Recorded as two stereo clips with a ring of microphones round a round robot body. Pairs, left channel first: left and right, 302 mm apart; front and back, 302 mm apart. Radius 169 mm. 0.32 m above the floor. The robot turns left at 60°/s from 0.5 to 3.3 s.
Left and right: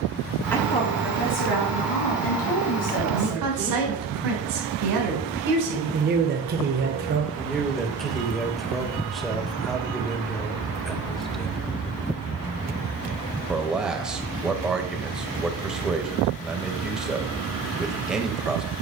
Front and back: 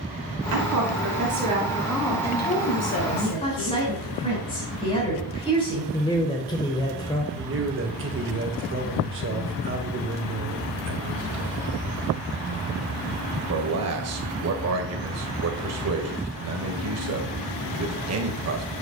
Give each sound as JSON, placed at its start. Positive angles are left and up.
{"t": 0.5, "sound": "a woman speaking", "azimuth_deg": 175, "distance_m": 3.5}
{"t": 3.1, "sound": "a woman speaking", "azimuth_deg": -60, "distance_m": 4.0}
{"t": 5.9, "sound": "a man speaking", "azimuth_deg": -65, "distance_m": 0.9}
{"t": 7.3, "sound": "a man speaking", "azimuth_deg": 180, "distance_m": 1.3}
{"t": 13.5, "sound": "a man speaking", "azimuth_deg": -175, "distance_m": 1.4}